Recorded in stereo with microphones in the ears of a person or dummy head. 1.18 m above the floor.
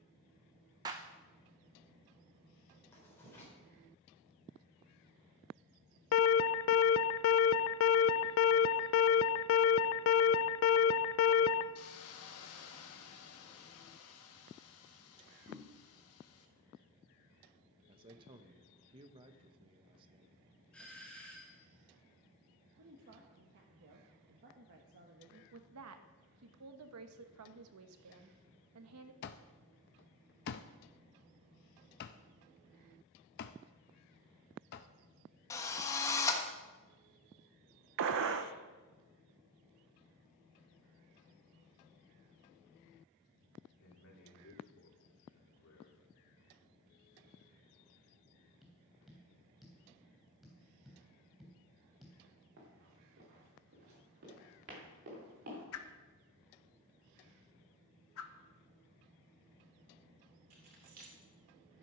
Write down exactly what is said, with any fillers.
As I tell you, he arrived with me last night. Putting trunk, cat tail, button right side of the baby. With that, he pulled the bracelet from his waistband and handed and many live for and prayer.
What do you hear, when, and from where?
0.8 s a clap: 15° right (ahead or behind), 0.8 m
2.9 s writing: 10° left (ahead or behind), 4 m
6.1 s an alarm: 60° left (ahead or behind), 0.5 m
11.8 s a hiss: 80° left, 1.2 m
15.5 s knocking: 40° right (ahead or behind), 6.5 m
17.9 s a man speaking: 30° right (ahead or behind), 1.0 m
20.7 s a doorbell: 5° left (ahead or behind), 1.9 m
22.8 s a woman speaking: 50° right (ahead or behind), 1.4 m
25.5 s a woman speaking: 85° right, 1.1 m
29.2 s an alarm clock: 55° left (ahead or behind), 0.6 m
35.5 s a drill: 15° left (ahead or behind), 1.2 m
38.0 s a gunshot: 65° right (ahead or behind), 0.8 m
43.8 s a man speaking: 85° left, 3.5 m
48.6 s tapping: centre (ahead or behind), 3 m
52.6 s running footsteps: 45° right (ahead or behind), 5 m
55.7 s a whoosh: 60° left (ahead or behind), 1.1 m
60.5 s keys jangling: 50° right (ahead or behind), 2.5 m